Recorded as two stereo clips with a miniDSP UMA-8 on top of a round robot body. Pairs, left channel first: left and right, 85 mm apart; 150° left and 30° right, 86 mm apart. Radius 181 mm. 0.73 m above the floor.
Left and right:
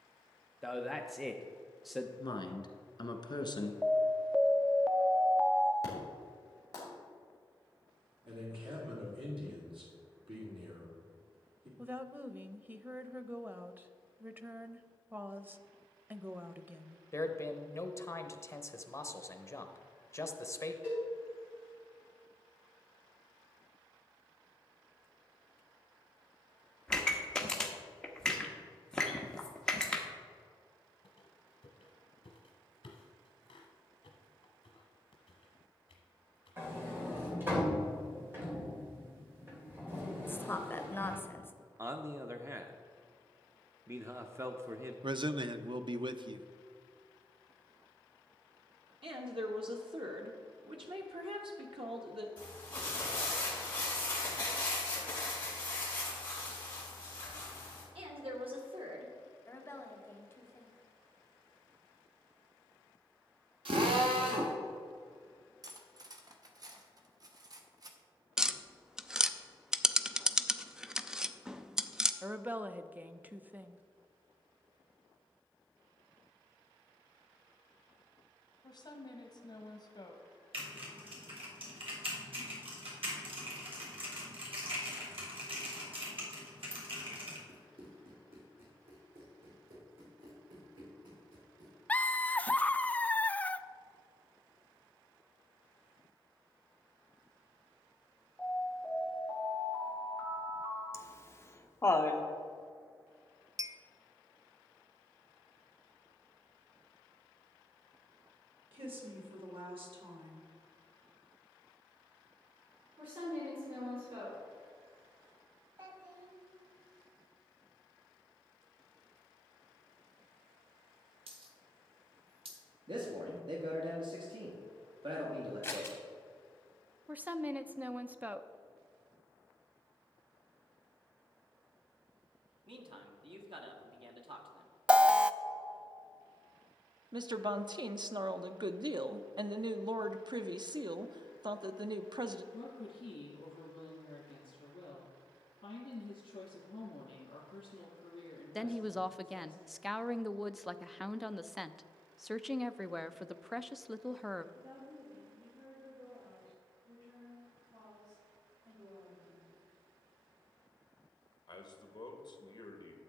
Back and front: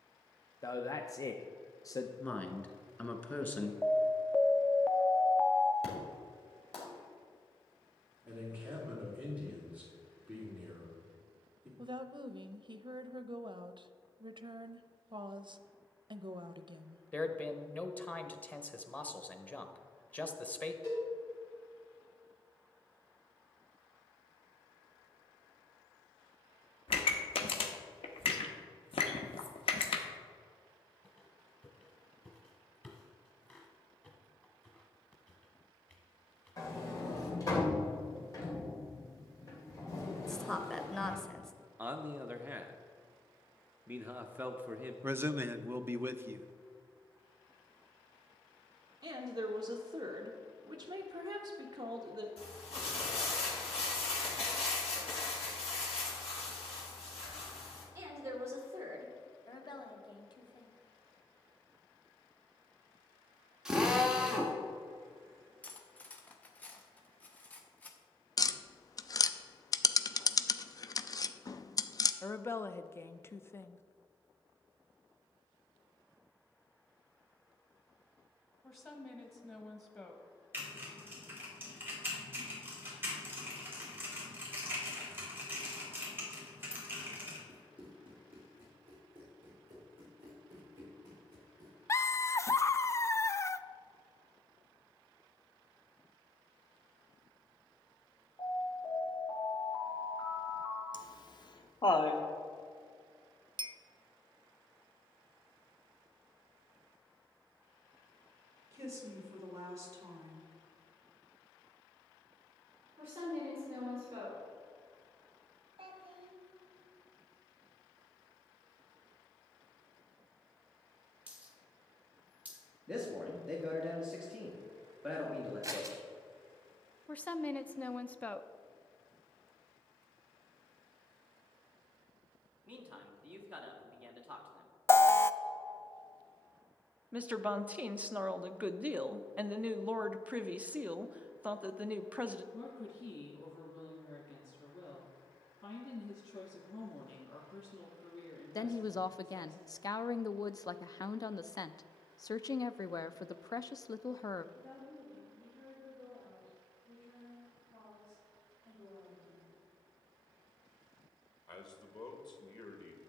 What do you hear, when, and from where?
0.6 s a man speaking: straight behind, 0.7 m
2.2 s a woman speaking: 85° left, 1.4 m
3.8 s an alarm: 160° right, 0.8 m
5.8 s an explosion: 145° left, 2 m
8.3 s a man speaking: 105° right, 2 m
11.8 s a woman speaking: 25° right, 0.7 m
17.1 s a man speaking: 95° left, 1.1 m
20.8 s a cowbell: 165° right, 4 m
26.9 s a pop: 170° left, 0.8 m
31.0 s a squeak: 75° left, 0.8 m
36.6 s a sliding door: 155° right, 2 m
40.3 s a woman speaking: 70° left, 1.0 m
41.8 s a man speaking: 80° right, 0.8 m
45.0 s a man speaking: 90° right, 0.7 m
49.0 s a woman speaking: 75° right, 1.0 m
52.4 s crumpling: 160° left, 4 m
58.0 s a woman speaking: 90° right, 2.5 m
59.5 s a woman speaking: 145° left, 1.6 m
63.6 s a drill: 115° right, 0.7 m
65.6 s cutlery clinking: 135° right, 0.9 m
68.4 s tapping: 170° right, 0.6 m
72.2 s a woman speaking: 155° right, 0.6 m
78.6 s a woman speaking: 95° left, 1.3 m
80.5 s typing on a keyboard: 100° right, 3 m
87.5 s running footsteps: 110° right, 3 m; by 91.7 s 90° right, 8 m
91.9 s laughter: 145° left, 0.6 m
98.4 s an alarm: 175° right, 4 m
100.9 s laughter: 140° left, 1.2 m
103.6 s a clink: 45° right, 0.6 m
108.7 s a woman speaking: 85° right, 3 m
113.0 s a woman speaking: 95° right, 4 m
115.8 s a child speaking: 55° right, 1.6 m
121.3 s a dropped coin: 105° right, 0.7 m
122.9 s a man speaking: 110° right, 1.6 m
125.6 s scissors: 25° left, 0.5 m
127.1 s a woman speaking: 150° right, 0.7 m
132.7 s a man speaking: 105° right, 1.6 m
134.9 s an alarm: 160° right, 0.5 m
137.1 s a woman speaking: 100° right, 0.7 m
142.5 s a woman speaking: 105° left, 2.5 m
148.6 s a woman speaking: straight behind, 0.5 m
154.6 s a woman speaking: 140° right, 3 m
161.5 s a man speaking: 120° left, 1.6 m